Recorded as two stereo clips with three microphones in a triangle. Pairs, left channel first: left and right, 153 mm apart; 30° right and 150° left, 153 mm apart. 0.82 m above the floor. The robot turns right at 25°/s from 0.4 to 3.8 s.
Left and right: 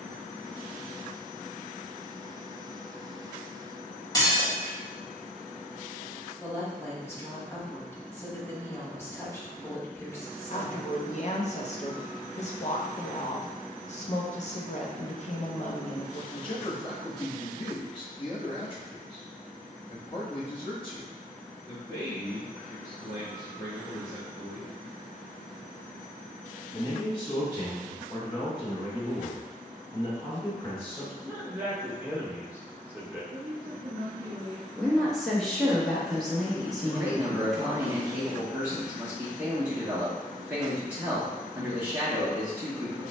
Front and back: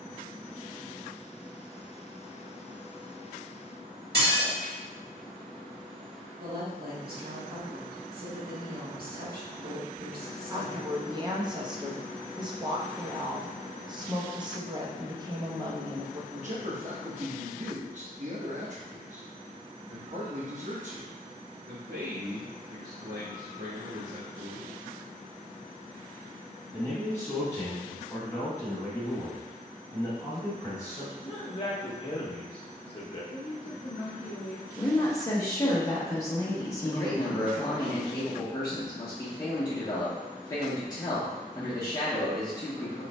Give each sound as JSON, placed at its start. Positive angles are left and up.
{"t": 4.1, "sound": "dishes clattering", "azimuth_deg": 155, "distance_m": 1.4}
{"t": 6.4, "sound": "a woman speaking", "azimuth_deg": 165, "distance_m": 1.3}
{"t": 10.5, "sound": "a woman speaking", "azimuth_deg": 100, "distance_m": 0.6}
{"t": 16.3, "sound": "a man speaking", "azimuth_deg": 135, "distance_m": 0.9}
{"t": 21.7, "sound": "a man speaking", "azimuth_deg": 155, "distance_m": 0.8}
{"t": 26.7, "sound": "a man speaking", "azimuth_deg": 30, "distance_m": 1.4}
{"t": 31.2, "sound": "a man speaking", "azimuth_deg": -20, "distance_m": 0.9}
{"t": 33.3, "sound": "a woman speaking", "azimuth_deg": -40, "distance_m": 0.7}
{"t": 34.8, "sound": "a woman speaking", "azimuth_deg": 0, "distance_m": 0.8}
{"t": 36.8, "sound": "a man speaking", "azimuth_deg": -30, "distance_m": 0.8}